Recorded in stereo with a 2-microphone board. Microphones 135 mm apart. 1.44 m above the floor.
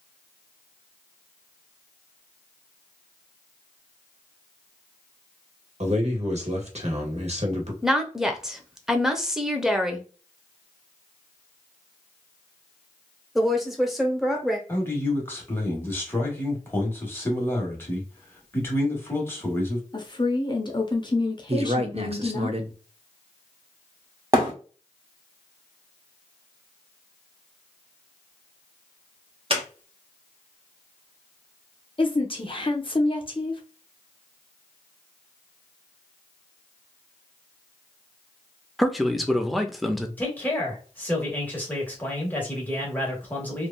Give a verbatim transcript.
A lady who has left town may send a... Not yet. I must see your dairy. The horses were soon brought ready. How do you explain the striking points of similarity between the flood stories of... A free and open communication... He's right, Naxa snorted. Isn't he handsome, Yetive? Hercules would have liked them to... Take care, Sylvie anxiously exclaimed as he began rather clumsily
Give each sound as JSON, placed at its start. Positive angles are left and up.
{"t": 5.8, "sound": "a man speaking", "side_deg": -55, "distance_m": 1.2}
{"t": 7.8, "sound": "a woman speaking", "side_deg": -5, "distance_m": 0.7}
{"t": 13.3, "sound": "a woman speaking", "side_deg": 0, "distance_m": 1.1}
{"t": 14.7, "sound": "a man speaking", "side_deg": 15, "distance_m": 1.6}
{"t": 19.9, "sound": "a woman speaking", "side_deg": 35, "distance_m": 0.6}
{"t": 21.5, "sound": "a man speaking", "side_deg": -45, "distance_m": 0.8}
{"t": 24.3, "sound": "a thud", "side_deg": -20, "distance_m": 1.9}
{"t": 29.5, "sound": "a squeak", "side_deg": -45, "distance_m": 1.1}
{"t": 32.0, "sound": "a woman speaking", "side_deg": 40, "distance_m": 0.6}
{"t": 38.8, "sound": "a man speaking", "side_deg": 0, "distance_m": 0.6}
{"t": 40.2, "sound": "a man speaking", "side_deg": 10, "distance_m": 1.5}